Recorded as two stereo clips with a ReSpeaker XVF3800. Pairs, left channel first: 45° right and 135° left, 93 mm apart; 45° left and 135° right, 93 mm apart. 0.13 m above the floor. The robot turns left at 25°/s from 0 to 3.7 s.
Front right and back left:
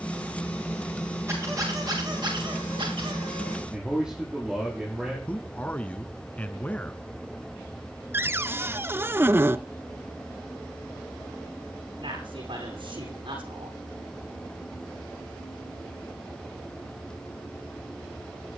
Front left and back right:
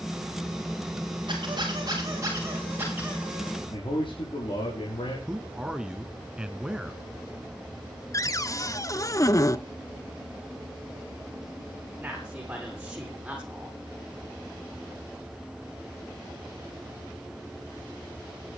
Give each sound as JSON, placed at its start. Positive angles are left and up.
{"t": 1.3, "sound": "a squeak", "azimuth_deg": -165, "distance_m": 8.5}
{"t": 3.7, "sound": "a man speaking", "azimuth_deg": 55, "distance_m": 6.0}
{"t": 5.3, "sound": "a man speaking", "azimuth_deg": -75, "distance_m": 1.4}
{"t": 8.1, "sound": "a cupboard door", "azimuth_deg": 80, "distance_m": 0.6}
{"t": 12.0, "sound": "a man speaking", "azimuth_deg": 150, "distance_m": 7.5}